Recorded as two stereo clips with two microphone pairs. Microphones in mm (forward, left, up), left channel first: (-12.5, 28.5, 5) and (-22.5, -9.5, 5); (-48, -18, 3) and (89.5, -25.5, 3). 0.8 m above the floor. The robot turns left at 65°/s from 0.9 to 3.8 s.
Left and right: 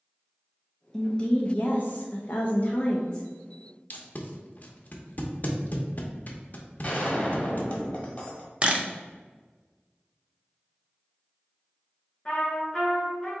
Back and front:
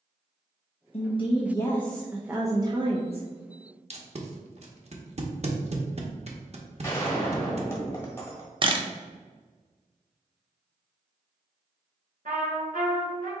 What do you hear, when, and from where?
0.9 s a woman speaking: 155° left, 0.5 m; by 3.3 s straight ahead, 0.5 m
3.9 s tape being pulled: 30° left, 0.7 m
6.8 s a gunshot: 115° left, 1.3 m
8.6 s a camera shutter: 45° right, 0.5 m
12.2 s a trumpet: 5° left, 1.9 m